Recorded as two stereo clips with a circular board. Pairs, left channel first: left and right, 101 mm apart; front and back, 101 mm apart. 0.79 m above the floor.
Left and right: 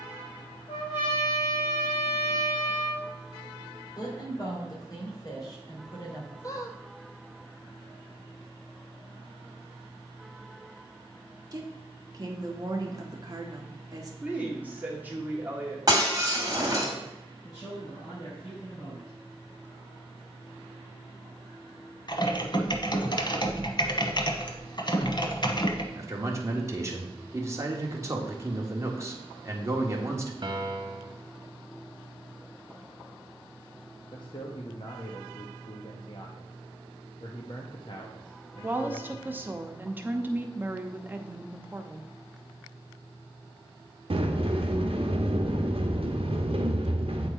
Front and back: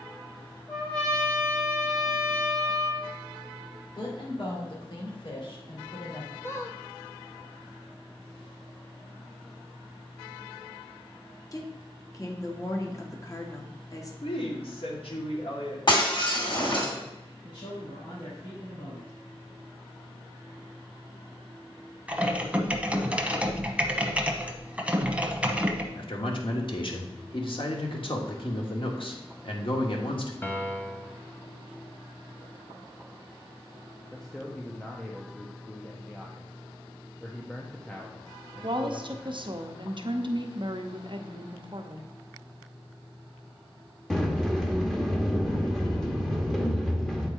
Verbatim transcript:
Split and bone the cleaned fish and put in a tick came the warning of the cardinal as please, said Julie Elliott. The children were on their feet in a moment. After much meditation, he decided to consult the king of the Knooks, and going at once to... But still he was not able to exclude Antiochus, for he burnt the tablets. Wallace took the sword and turned to meet Murray with Edmund in the portal.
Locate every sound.
0.7 s a trumpet: 70° left, 4 m
4.0 s a woman speaking: 40° left, 3 m
6.4 s a squeak: 50° left, 1.0 m
11.5 s a woman speaking: 50° right, 1.5 m
14.2 s a woman speaking: 20° right, 1.9 m
15.9 s breaking glass: 40° right, 2.5 m
17.4 s a man speaking: 40° left, 4 m
22.1 s typing on a keyboard: 105° left, 0.9 m
25.9 s a man speaking: 30° right, 1.5 m
30.4 s a piano: 65° right, 0.9 m
34.1 s a man speaking: 85° left, 0.9 m
38.6 s a woman speaking: 160° right, 0.8 m
44.1 s a sliding door: 85° right, 0.9 m